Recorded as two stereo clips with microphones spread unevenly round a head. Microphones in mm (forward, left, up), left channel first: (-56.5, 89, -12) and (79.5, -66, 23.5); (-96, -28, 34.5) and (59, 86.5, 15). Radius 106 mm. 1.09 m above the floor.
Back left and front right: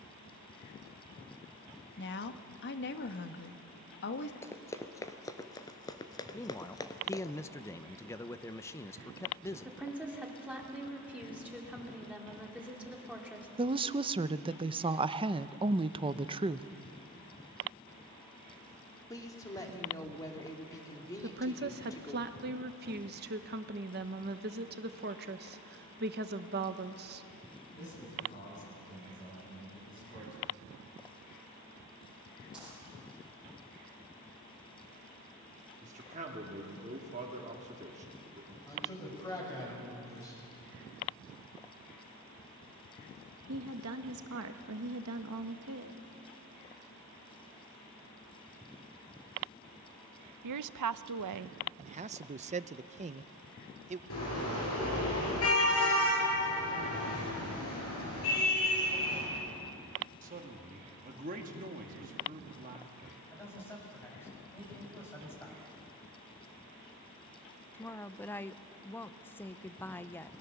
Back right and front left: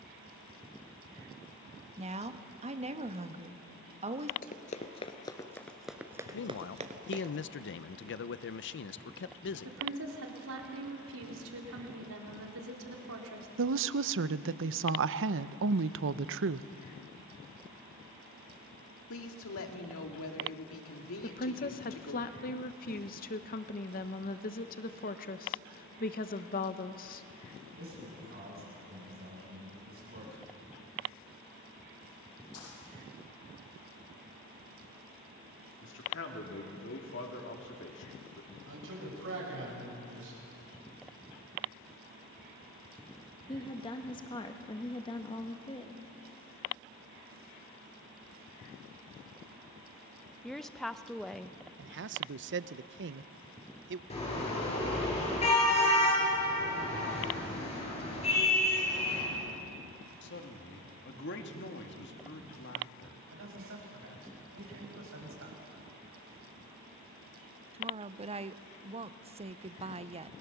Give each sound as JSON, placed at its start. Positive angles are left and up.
{"t": 2.0, "sound": "a woman speaking", "azimuth_deg": 95, "distance_m": 1.2}
{"t": 4.4, "sound": "running footsteps", "azimuth_deg": -145, "distance_m": 1.4}
{"t": 6.3, "sound": "a man speaking", "azimuth_deg": -160, "distance_m": 0.7}
{"t": 9.7, "sound": "a woman speaking", "azimuth_deg": 35, "distance_m": 3.0}
{"t": 13.6, "sound": "a woman speaking", "azimuth_deg": 20, "distance_m": 0.6}
{"t": 19.1, "sound": "a woman speaking", "azimuth_deg": -155, "distance_m": 2.5}
{"t": 21.2, "sound": "a woman speaking", "azimuth_deg": -95, "distance_m": 1.0}
{"t": 27.7, "sound": "a man speaking", "azimuth_deg": 75, "distance_m": 8.5}
{"t": 32.5, "sound": "a dropped coin", "azimuth_deg": -135, "distance_m": 7.0}
{"t": 35.8, "sound": "a man speaking", "azimuth_deg": -110, "distance_m": 2.5}
{"t": 38.7, "sound": "a man speaking", "azimuth_deg": 55, "distance_m": 7.0}
{"t": 43.5, "sound": "a woman speaking", "azimuth_deg": -75, "distance_m": 1.6}
{"t": 50.4, "sound": "a woman speaking", "azimuth_deg": -55, "distance_m": 0.6}
{"t": 51.8, "sound": "a man speaking", "azimuth_deg": 15, "distance_m": 0.5}
{"t": 54.1, "sound": "a car horn", "azimuth_deg": 160, "distance_m": 9.5}
{"t": 60.2, "sound": "a man speaking", "azimuth_deg": -105, "distance_m": 2.0}
{"t": 63.3, "sound": "a man speaking", "azimuth_deg": 50, "distance_m": 6.0}
{"t": 67.7, "sound": "a woman speaking", "azimuth_deg": 70, "distance_m": 0.7}